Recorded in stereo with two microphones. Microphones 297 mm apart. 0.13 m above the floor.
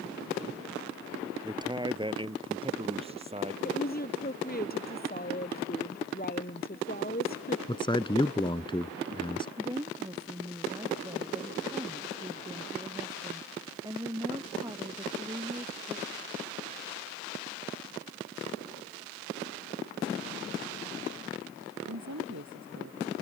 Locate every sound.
1.4 s a man speaking: 15° right (ahead or behind); by 3.5 s 20° right (ahead or behind)
3.6 s a woman speaking: 30° left (ahead or behind)
7.7 s a man speaking: 15° left (ahead or behind)
9.6 s a woman speaking: 15° right (ahead or behind)
21.9 s a woman speaking: 65° right (ahead or behind)